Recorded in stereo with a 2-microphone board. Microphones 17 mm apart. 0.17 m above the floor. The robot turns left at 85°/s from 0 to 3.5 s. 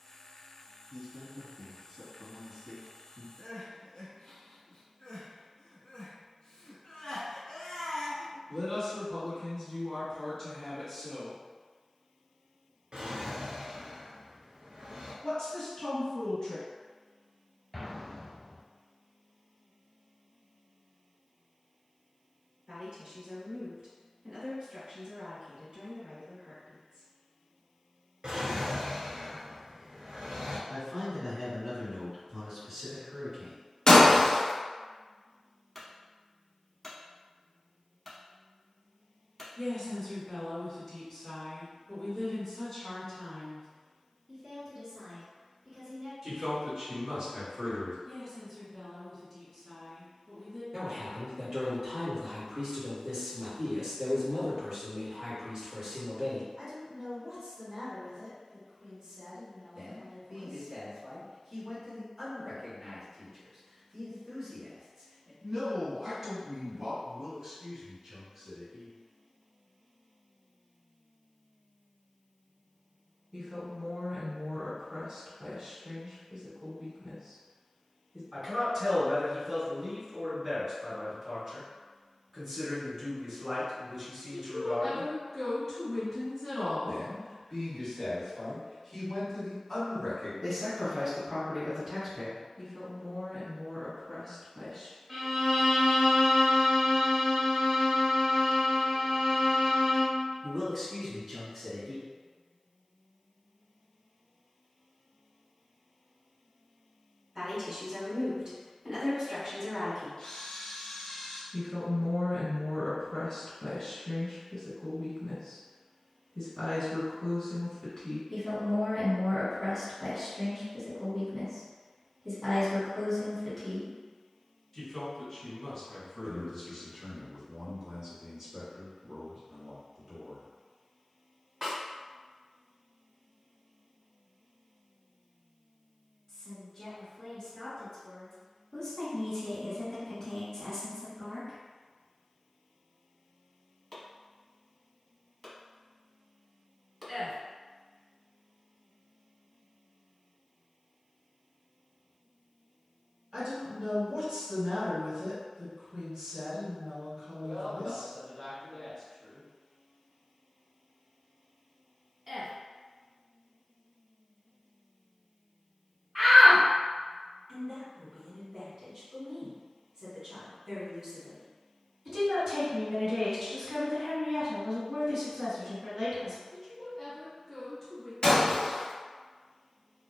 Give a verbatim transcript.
Не знаю, как ты, все по-моему, Let us Republicans do our part to have it so. What's this tomfool trick? Fatty tissues are removed, and other obstructions eradicated during the regular heartbeats. I find that I have another note on a specific hurricane. Yes, answered Bella with a deep sigh, but we live in such hard times. He failed to decide, because he never... She felt that she must have further... Yes, answered Bella with a deep sigh, but we live... Now it happened that during the time of the high priesthood of this Matthias, there was another person made high priest for a single day. I don't know what's the matter with it, the queen said. Then, being dissatisfied, he went to the unrecognized teachers, the enthusiasts. No, I don't mean what. Well, excuse me, Chunk, said he. He felt more and more oppressed by a strange physical weakness. His I cannot tell whether he felt relieved or embarrassed by my departure, considering the dubious light in which he seemed to regard me. Did you ever go to Winton's at all? Then, being dissatisfied, he went to the unrecognized... They sacrificed the property of the taxpayer. He felt more and more oppressed by a You will excuse me, Chunk, said he. Fatty tissues are removed, and other obstructions eradicated. He felt more and more oppressed by a strange physical weakness. His eyes were closing with fatigue. He felt more and more oppressed by a strange physical weakness. His eyes were closing with fatigue. She felt that she must have further. The district attorney, with one glance at the inspector, rose and locked the door. So the jet of flame stopped its words. Whose magnesia is it that contains essence of bark? F. I don't know what's the matter with it, the queen said in a melancholy well, voice. Well, such a doctor would ask, true. F. And that will be an advantage for me, said the child, very lucidly. It did not take me many days to discover that Henrietta was a worthy successor to her late husband.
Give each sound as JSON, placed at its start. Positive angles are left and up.
{"t": 0.9, "sound": "a man speaking", "azimuth_deg": 15, "distance_m": 1.5}
{"t": 3.4, "sound": "crying", "side_deg": 50, "distance_m": 0.7}
{"t": 8.5, "sound": "a man speaking", "side_deg": 15, "distance_m": 1.1}
{"t": 12.9, "sound": "a drawer", "side_deg": -65, "distance_m": 0.7}
{"t": 15.2, "sound": "a woman speaking", "side_deg": 40, "distance_m": 1.6}
{"t": 17.7, "sound": "an explosion", "side_deg": 5, "distance_m": 0.7}
{"t": 22.7, "sound": "a woman speaking", "side_deg": -50, "distance_m": 1.8}
{"t": 28.2, "sound": "a drawer", "side_deg": -55, "distance_m": 0.7}
{"t": 30.7, "sound": "a man speaking", "side_deg": -20, "distance_m": 1.6}
{"t": 33.9, "sound": "breaking glass", "side_deg": 40, "distance_m": 0.6}
{"t": 35.8, "sound": "a clunk", "side_deg": 15, "distance_m": 0.7}
{"t": 39.6, "sound": "a woman speaking", "side_deg": 25, "distance_m": 1.3}
{"t": 44.3, "sound": "a woman speaking", "side_deg": -30, "distance_m": 1.8}
{"t": 46.2, "sound": "a man speaking", "side_deg": -40, "distance_m": 1.9}
{"t": 48.0, "sound": "a woman speaking", "side_deg": 0, "distance_m": 1.2}
{"t": 50.7, "sound": "a man speaking", "side_deg": -40, "distance_m": 1.8}
{"t": 56.6, "sound": "a woman speaking", "side_deg": -25, "distance_m": 1.8}
{"t": 59.8, "sound": "a man speaking", "side_deg": -25, "distance_m": 1.9}
{"t": 65.4, "sound": "a man speaking", "side_deg": -20, "distance_m": 1.8}
{"t": 67.0, "sound": "a man speaking", "side_deg": -25, "distance_m": 1.7}
{"t": 73.3, "sound": "a woman speaking", "side_deg": -35, "distance_m": 1.1}
{"t": 78.3, "sound": "a man speaking", "side_deg": -20, "distance_m": 1.9}
{"t": 84.3, "sound": "a woman speaking", "side_deg": 5, "distance_m": 1.0}
{"t": 86.9, "sound": "a man speaking", "side_deg": 30, "distance_m": 1.4}
{"t": 90.4, "sound": "a man speaking", "side_deg": -20, "distance_m": 1.6}
{"t": 92.6, "sound": "a woman speaking", "side_deg": 15, "distance_m": 1.5}
{"t": 95.1, "sound": "a violin", "side_deg": -15, "distance_m": 1.7}
{"t": 100.4, "sound": "a man speaking", "side_deg": -5, "distance_m": 1.2}
{"t": 107.3, "sound": "a woman speaking", "side_deg": -35, "distance_m": 1.9}
{"t": 110.2, "sound": "a camera shutter", "side_deg": 65, "distance_m": 1.3}
{"t": 111.5, "sound": "a woman speaking", "side_deg": 35, "distance_m": 1.5}
{"t": 118.3, "sound": "a woman speaking", "side_deg": 5, "distance_m": 1.2}
{"t": 124.7, "sound": "a man speaking", "side_deg": 10, "distance_m": 1.1}
{"t": 126.2, "sound": "a man speaking", "side_deg": -25, "distance_m": 2.0}
{"t": 131.6, "sound": "a snare drum", "side_deg": -20, "distance_m": 1.6}
{"t": 136.3, "sound": "a woman speaking", "side_deg": 30, "distance_m": 1.6}
{"t": 138.7, "sound": "a woman speaking", "side_deg": 35, "distance_m": 1.2}
{"t": 143.9, "sound": "chopping", "side_deg": 15, "distance_m": 0.8}
{"t": 147.1, "sound": "a woman speaking", "side_deg": -35, "distance_m": 2.0}
{"t": 153.3, "sound": "a woman speaking", "side_deg": -55, "distance_m": 1.9}
{"t": 157.4, "sound": "a woman speaking", "side_deg": 30, "distance_m": 1.3}
{"t": 162.3, "sound": "a woman speaking", "side_deg": -20, "distance_m": 1.1}
{"t": 166.2, "sound": "a shout", "side_deg": 5, "distance_m": 1.1}
{"t": 167.5, "sound": "a woman speaking", "side_deg": -30, "distance_m": 1.4}
{"t": 172.1, "sound": "a woman speaking", "side_deg": -20, "distance_m": 1.8}
{"t": 176.5, "sound": "a woman speaking", "side_deg": 20, "distance_m": 1.0}
{"t": 178.2, "sound": "breaking glass", "side_deg": 55, "distance_m": 1.4}